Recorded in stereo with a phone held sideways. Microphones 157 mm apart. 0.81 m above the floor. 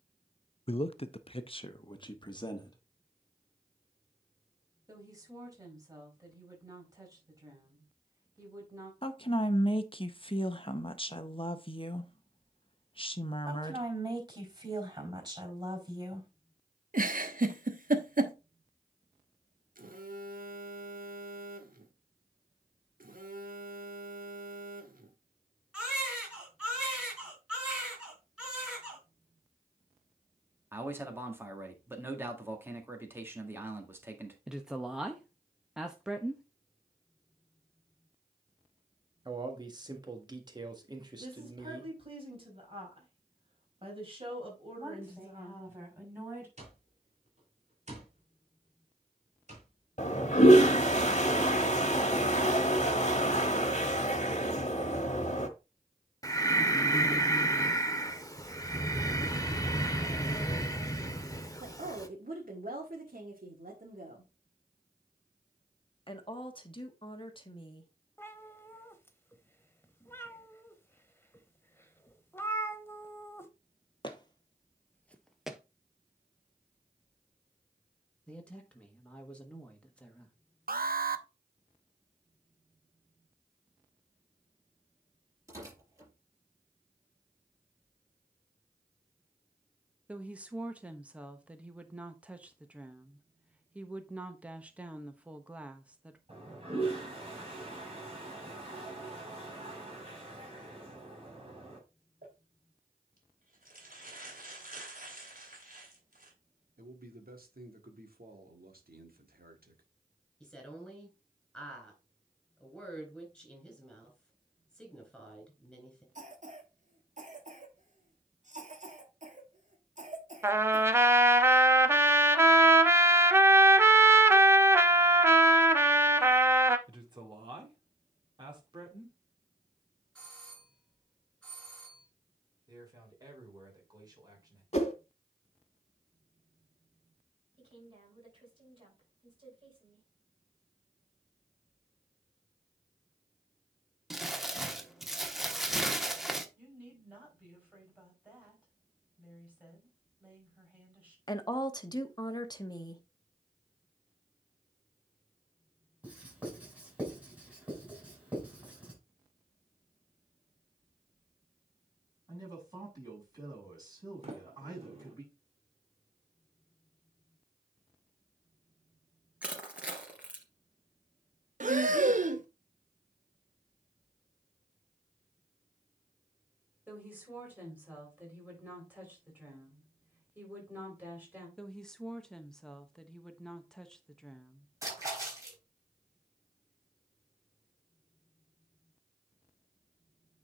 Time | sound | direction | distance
0.7 | a man speaking | 35° left (ahead or behind) | 0.5 m
4.9 | a woman speaking | 20° right (ahead or behind) | 4 m
9.0 | a woman speaking | 35° left (ahead or behind) | 0.8 m
13.5 | a woman speaking | 25° right (ahead or behind) | 3.5 m
16.9 | a giggle | 60° right (ahead or behind) | 1.0 m
19.8 | a phone buzzing | 65° right (ahead or behind) | 1.1 m
25.7 | a baby crying | 5° right (ahead or behind) | 4.5 m
30.7 | a man speaking | 15° right (ahead or behind) | 1.7 m
34.5 | a man speaking | 5° right (ahead or behind) | 0.7 m
39.2 | a man speaking | 30° right (ahead or behind) | 1.5 m
41.2 | a woman speaking | 35° right (ahead or behind) | 4 m
44.8 | a woman speaking | 15° right (ahead or behind) | 6 m
46.6 | an alarm clock | 45° right (ahead or behind) | 4 m
50.0 | a toilet flushing | 45° left (ahead or behind) | 1.1 m
56.2 | breathing | 20° left (ahead or behind) | 0.9 m
61.6 | a woman speaking | 65° right (ahead or behind) | 1.7 m
66.1 | a woman speaking | 35° left (ahead or behind) | 1.3 m
68.2 | a cat meowing | 15° left (ahead or behind) | 0.9 m
74.0 | footsteps | 30° left (ahead or behind) | 1.0 m
78.3 | a man speaking | 5° left (ahead or behind) | 1.4 m
80.7 | an alarm | 70° right (ahead or behind) | 0.6 m
85.5 | tearing paper | 20° right (ahead or behind) | 5.5 m
90.1 | a woman speaking | 10° right (ahead or behind) | 1.0 m
96.3 | a toilet flushing | 40° right (ahead or behind) | 5.5 m
102.2 | crumpling | 65° right (ahead or behind) | 2.5 m
106.8 | a man speaking | 75° right (ahead or behind) | 1.7 m
110.4 | a woman speaking | 5° left (ahead or behind) | 4 m
116.2 | a cough | 50° right (ahead or behind) | 2 m
120.4 | a trumpet | 15° right (ahead or behind) | 0.6 m
126.9 | a man speaking | 30° right (ahead or behind) | 1.9 m
130.2 | a doorbell | 5° left (ahead or behind) | 4 m
132.7 | a man speaking | 25° right (ahead or behind) | 3.5 m
134.7 | a whoosh | 45° left (ahead or behind) | 1.0 m
137.6 | a woman speaking | 35° right (ahead or behind) | 6 m
144.1 | crumpling | centre (ahead or behind) | 1.1 m
146.6 | a woman speaking | 10° right (ahead or behind) | 6 m
151.3 | a woman speaking | 25° left (ahead or behind) | 0.9 m
156.0 | writing | 10° right (ahead or behind) | 5 m
162.3 | a man speaking | 25° right (ahead or behind) | 6 m
164.2 | a sliding door | 40° right (ahead or behind) | 1.7 m
169.4 | crushing | 10° right (ahead or behind) | 2 m
171.6 | breathing | 55° right (ahead or behind) | 0.6 m
176.9 | a woman speaking | 10° right (ahead or behind) | 4.5 m
181.6 | a woman speaking | 5° left (ahead or behind) | 0.9 m
184.8 | a splash | 20° right (ahead or behind) | 4 m